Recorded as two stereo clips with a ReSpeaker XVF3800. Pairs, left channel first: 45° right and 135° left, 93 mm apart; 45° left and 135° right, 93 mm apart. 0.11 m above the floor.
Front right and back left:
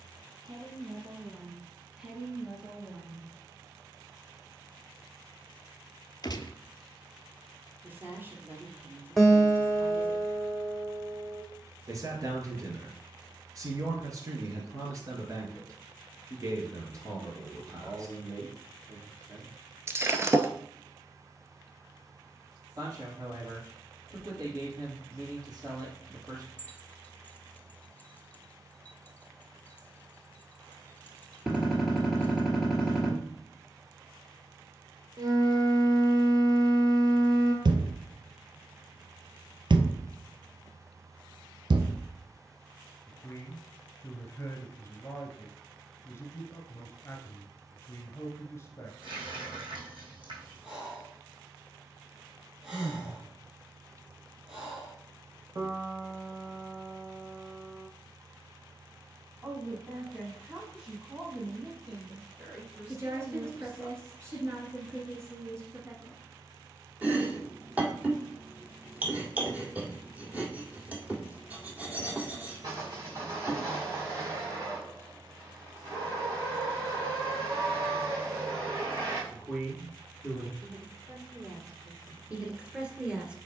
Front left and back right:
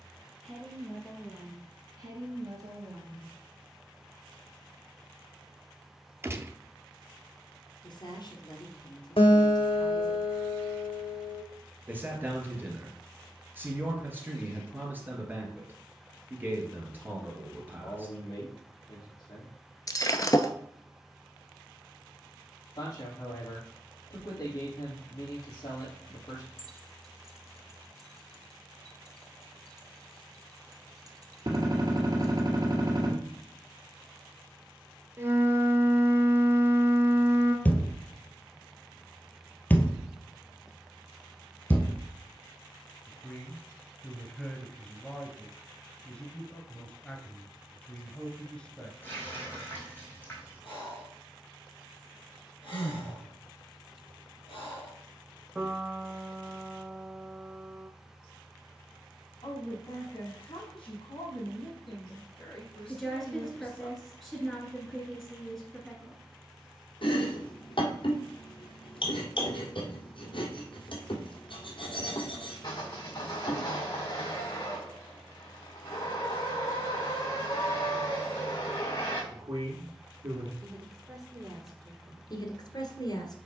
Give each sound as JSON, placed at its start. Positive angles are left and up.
{"t": 0.4, "sound": "a woman speaking", "azimuth_deg": 130, "distance_m": 2.5}
{"t": 2.0, "sound": "a woman speaking", "azimuth_deg": -150, "distance_m": 2.0}
{"t": 6.2, "sound": "a gunshot", "azimuth_deg": -75, "distance_m": 0.6}
{"t": 7.8, "sound": "a woman speaking", "azimuth_deg": 70, "distance_m": 1.9}
{"t": 9.2, "sound": "a guitar", "azimuth_deg": 40, "distance_m": 1.3}
{"t": 11.9, "sound": "a man speaking", "azimuth_deg": 165, "distance_m": 2.0}
{"t": 17.8, "sound": "a man speaking", "azimuth_deg": 85, "distance_m": 4.0}
{"t": 19.9, "sound": "breaking glass", "azimuth_deg": 80, "distance_m": 0.6}
{"t": 22.8, "sound": "a man speaking", "azimuth_deg": 90, "distance_m": 4.5}
{"t": 26.6, "sound": "keys jangling", "azimuth_deg": -110, "distance_m": 1.1}
{"t": 31.5, "sound": "a gunshot", "azimuth_deg": -140, "distance_m": 2.5}
{"t": 35.2, "sound": "a flute", "azimuth_deg": 165, "distance_m": 1.0}
{"t": 37.6, "sound": "a thud", "azimuth_deg": 115, "distance_m": 0.7}
{"t": 43.1, "sound": "a man speaking", "azimuth_deg": -25, "distance_m": 1.2}
{"t": 49.0, "sound": "a running tap", "azimuth_deg": 110, "distance_m": 3.5}
{"t": 50.6, "sound": "breathing", "azimuth_deg": 55, "distance_m": 4.0}
{"t": 55.5, "sound": "a piano", "azimuth_deg": 155, "distance_m": 1.1}
{"t": 59.4, "sound": "a woman speaking", "azimuth_deg": 60, "distance_m": 4.5}
{"t": 62.9, "sound": "a woman speaking", "azimuth_deg": 130, "distance_m": 1.6}
{"t": 67.0, "sound": "chopping", "azimuth_deg": 60, "distance_m": 1.4}
{"t": 72.6, "sound": "sawing", "azimuth_deg": 90, "distance_m": 4.5}
{"t": 79.3, "sound": "a man speaking", "azimuth_deg": -145, "distance_m": 2.5}
{"t": 80.6, "sound": "a woman speaking", "azimuth_deg": 180, "distance_m": 3.0}
{"t": 82.3, "sound": "a woman speaking", "azimuth_deg": 60, "distance_m": 1.8}